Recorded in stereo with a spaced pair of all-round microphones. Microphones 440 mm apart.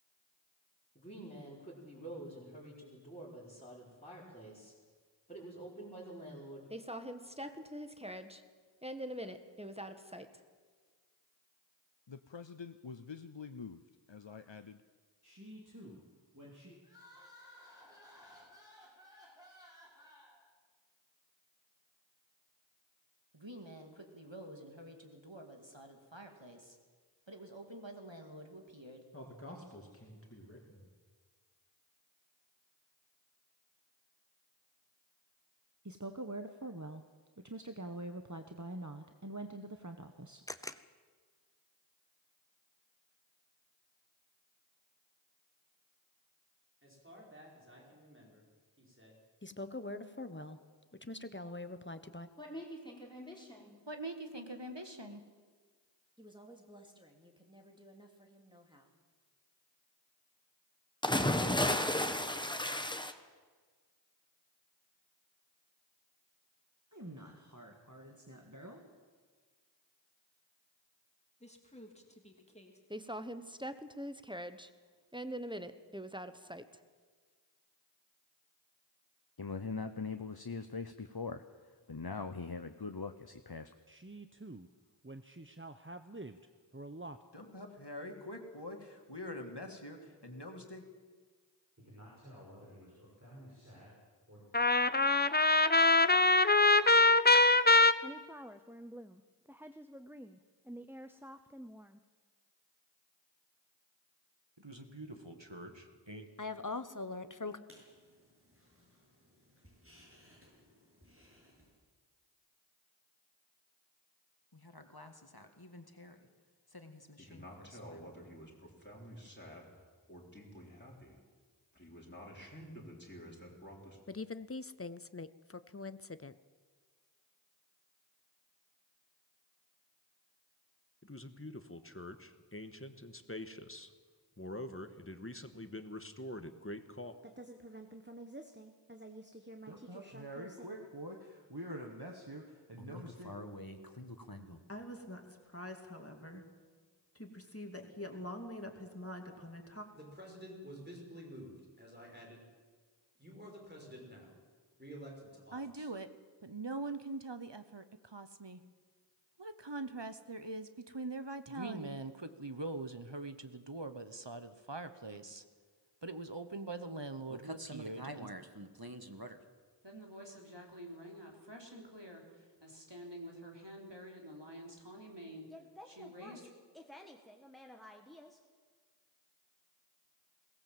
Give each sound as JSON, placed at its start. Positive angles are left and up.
{"t": 0.9, "sound": "a woman speaking", "side_deg": 20, "distance_m": 4.5}
{"t": 6.7, "sound": "a woman speaking", "side_deg": -15, "distance_m": 1.5}
{"t": 12.1, "sound": "a man speaking", "side_deg": 75, "distance_m": 0.7}
{"t": 15.2, "sound": "a man speaking", "side_deg": -40, "distance_m": 3.5}
{"t": 16.8, "sound": "crying", "side_deg": -10, "distance_m": 5.5}
{"t": 23.3, "sound": "a woman speaking", "side_deg": -80, "distance_m": 2.5}
{"t": 29.1, "sound": "a man speaking", "side_deg": 30, "distance_m": 2.5}
{"t": 35.9, "sound": "a woman speaking", "side_deg": -40, "distance_m": 0.9}
{"t": 40.5, "sound": "a camera shutter", "side_deg": 10, "distance_m": 0.7}
{"t": 46.8, "sound": "a man speaking", "side_deg": -30, "distance_m": 6.0}
{"t": 49.4, "sound": "a woman speaking", "side_deg": 25, "distance_m": 1.1}
{"t": 52.4, "sound": "a woman speaking", "side_deg": 10, "distance_m": 4.5}
{"t": 53.9, "sound": "a woman speaking", "side_deg": -70, "distance_m": 2.0}
{"t": 56.2, "sound": "a woman speaking", "side_deg": -10, "distance_m": 2.5}
{"t": 61.0, "sound": "a splash", "side_deg": 10, "distance_m": 1.1}
{"t": 66.9, "sound": "a man speaking", "side_deg": -40, "distance_m": 2.0}
{"t": 71.4, "sound": "a woman speaking", "side_deg": 15, "distance_m": 3.0}
{"t": 72.9, "sound": "a woman speaking", "side_deg": -10, "distance_m": 1.0}
{"t": 79.4, "sound": "a man speaking", "side_deg": 55, "distance_m": 0.8}
{"t": 83.9, "sound": "a man speaking", "side_deg": -30, "distance_m": 0.7}
{"t": 87.3, "sound": "a man speaking", "side_deg": 65, "distance_m": 2.5}
{"t": 91.8, "sound": "a man speaking", "side_deg": -40, "distance_m": 6.5}
{"t": 94.5, "sound": "a trumpet", "side_deg": 20, "distance_m": 0.6}
{"t": 98.0, "sound": "a woman speaking", "side_deg": -5, "distance_m": 0.7}
{"t": 104.6, "sound": "a man speaking", "side_deg": -75, "distance_m": 2.0}
{"t": 106.4, "sound": "a woman speaking", "side_deg": 45, "distance_m": 1.0}
{"t": 107.7, "sound": "writing", "side_deg": -30, "distance_m": 7.0}
{"t": 114.5, "sound": "a woman speaking", "side_deg": 55, "distance_m": 1.8}
{"t": 117.2, "sound": "a man speaking", "side_deg": 25, "distance_m": 4.0}
{"t": 124.1, "sound": "a woman speaking", "side_deg": 30, "distance_m": 0.5}
{"t": 131.0, "sound": "a man speaking", "side_deg": 30, "distance_m": 1.2}
{"t": 137.2, "sound": "a woman speaking", "side_deg": -25, "distance_m": 1.1}
{"t": 139.7, "sound": "a man speaking", "side_deg": -60, "distance_m": 1.6}
{"t": 142.8, "sound": "a man speaking", "side_deg": 50, "distance_m": 1.7}
{"t": 144.7, "sound": "a woman speaking", "side_deg": 30, "distance_m": 2.5}
{"t": 149.9, "sound": "a man speaking", "side_deg": -25, "distance_m": 5.5}
{"t": 155.5, "sound": "a woman speaking", "side_deg": -70, "distance_m": 0.9}
{"t": 161.5, "sound": "a woman speaking", "side_deg": -70, "distance_m": 1.2}
{"t": 167.3, "sound": "a man speaking", "side_deg": -55, "distance_m": 1.5}
{"t": 169.8, "sound": "a woman speaking", "side_deg": -70, "distance_m": 3.5}
{"t": 175.5, "sound": "a woman speaking", "side_deg": 0, "distance_m": 1.4}